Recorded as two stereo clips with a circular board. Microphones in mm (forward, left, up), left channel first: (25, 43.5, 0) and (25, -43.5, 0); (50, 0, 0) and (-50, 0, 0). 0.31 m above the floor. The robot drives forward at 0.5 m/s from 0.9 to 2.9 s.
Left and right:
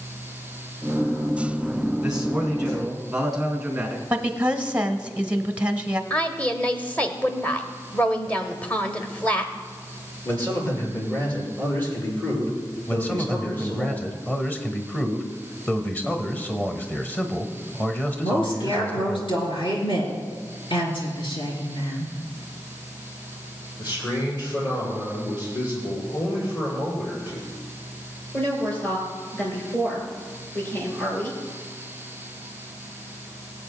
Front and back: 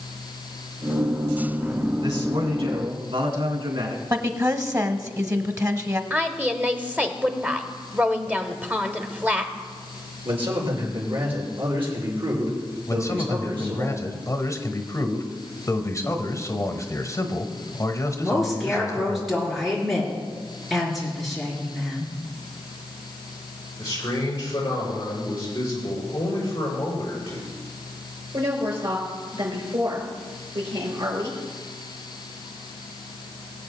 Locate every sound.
2.0 s a man speaking: 165° right, 3 m; by 4.0 s 170° right, 3 m
4.1 s a woman speaking: 155° right, 1.0 m
6.1 s a woman speaking: 135° left, 1.0 m
10.2 s a man speaking: 155° left, 6 m
12.9 s a man speaking: 35° left, 1.2 m
18.2 s a woman speaking: 90° left, 4 m
23.8 s a man speaking: 55° left, 6.5 m
28.3 s a woman speaking: 160° left, 5 m